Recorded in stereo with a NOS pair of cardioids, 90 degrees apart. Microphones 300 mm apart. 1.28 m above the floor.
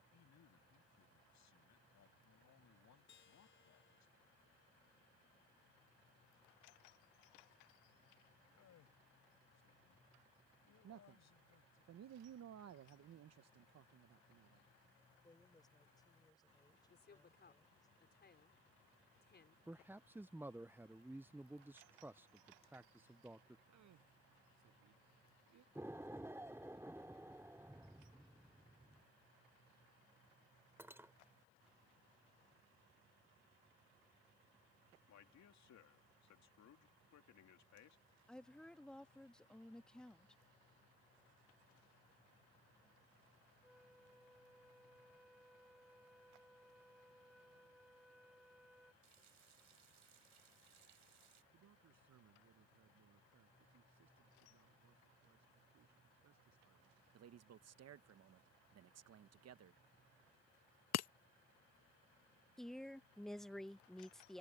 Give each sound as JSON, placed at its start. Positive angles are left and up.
{"t": 0.1, "sound": "a man speaking", "azimuth_deg": 65}
{"t": 3.1, "sound": "a guitar", "azimuth_deg": 40}
{"t": 8.5, "sound": "a man speaking", "azimuth_deg": 60}
{"t": 10.8, "sound": "a man speaking", "azimuth_deg": -60}
{"t": 15.2, "sound": "a woman speaking", "azimuth_deg": 15}
{"t": 16.9, "sound": "a woman speaking", "azimuth_deg": 35}
{"t": 19.7, "sound": "a man speaking", "azimuth_deg": -5}
{"t": 23.7, "sound": "a man speaking", "azimuth_deg": -70}
{"t": 25.8, "sound": "an explosion", "azimuth_deg": -10}
{"t": 30.8, "sound": "cutlery clinking", "azimuth_deg": -10}
{"t": 35.1, "sound": "a man speaking", "azimuth_deg": 65}
{"t": 38.3, "sound": "a woman speaking", "azimuth_deg": 5}
{"t": 43.6, "sound": "a flute", "azimuth_deg": 0}
{"t": 49.0, "sound": "a running tap", "azimuth_deg": -70}
{"t": 51.5, "sound": "a man speaking", "azimuth_deg": -65}
{"t": 57.1, "sound": "a man speaking", "azimuth_deg": -55}
{"t": 60.9, "sound": "breaking glass", "azimuth_deg": 60}
{"t": 62.6, "sound": "a woman speaking", "azimuth_deg": 0}